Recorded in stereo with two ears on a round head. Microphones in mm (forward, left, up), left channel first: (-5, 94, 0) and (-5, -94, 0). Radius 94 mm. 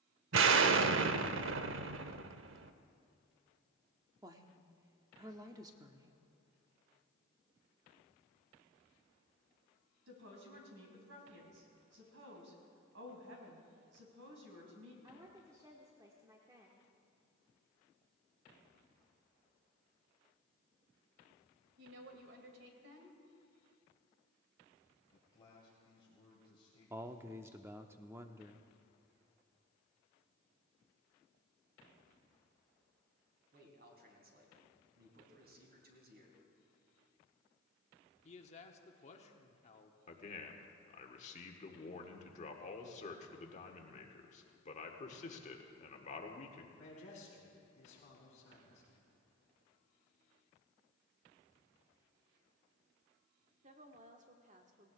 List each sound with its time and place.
0.3 s an explosion: 65° right (ahead or behind), 0.6 m
4.2 s a woman speaking: 20° right (ahead or behind), 0.9 m
10.1 s a woman speaking: 70° right (ahead or behind), 3.5 m
15.0 s a woman speaking: 20° right (ahead or behind), 1.2 m
21.8 s a woman speaking: 65° right (ahead or behind), 2.5 m
25.1 s a man speaking: 25° left (ahead or behind), 2.5 m
26.9 s a man speaking: 15° right (ahead or behind), 0.6 m
33.5 s a man speaking: 50° right (ahead or behind), 3.5 m
38.2 s a man speaking: 35° left (ahead or behind), 1.2 m
40.1 s a man speaking: 35° left (ahead or behind), 1.5 m
46.8 s a man speaking: 35° left (ahead or behind), 5 m
53.6 s a woman speaking: 40° right (ahead or behind), 1.3 m